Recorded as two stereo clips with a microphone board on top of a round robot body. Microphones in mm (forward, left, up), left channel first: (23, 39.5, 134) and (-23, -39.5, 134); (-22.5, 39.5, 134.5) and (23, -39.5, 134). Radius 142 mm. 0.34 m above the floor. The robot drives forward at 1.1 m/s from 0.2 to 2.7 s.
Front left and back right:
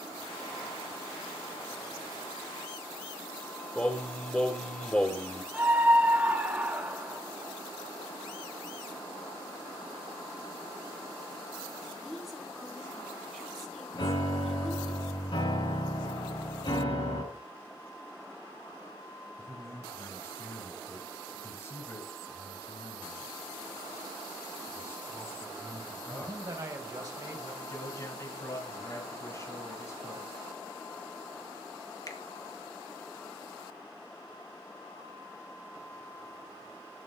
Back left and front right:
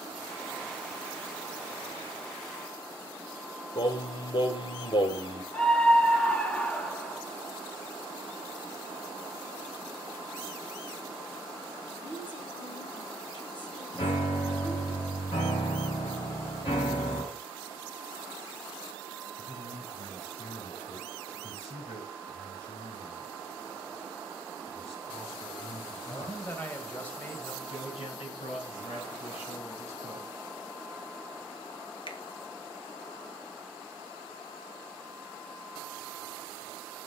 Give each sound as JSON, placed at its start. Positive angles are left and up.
{"t": 3.8, "sound": "singing", "azimuth_deg": 140, "distance_m": 1.6}
{"t": 5.5, "sound": "a scream", "azimuth_deg": -170, "distance_m": 1.1}
{"t": 12.0, "sound": "a woman speaking", "azimuth_deg": 155, "distance_m": 4.0}
{"t": 13.9, "sound": "a piano", "azimuth_deg": 90, "distance_m": 4.0}
{"t": 19.4, "sound": "a man speaking", "azimuth_deg": 125, "distance_m": 5.0}
{"t": 26.1, "sound": "a man speaking", "azimuth_deg": -170, "distance_m": 3.0}
{"t": 27.7, "sound": "a man speaking", "azimuth_deg": 115, "distance_m": 5.0}
{"t": 32.1, "sound": "a finger snap", "azimuth_deg": 105, "distance_m": 1.7}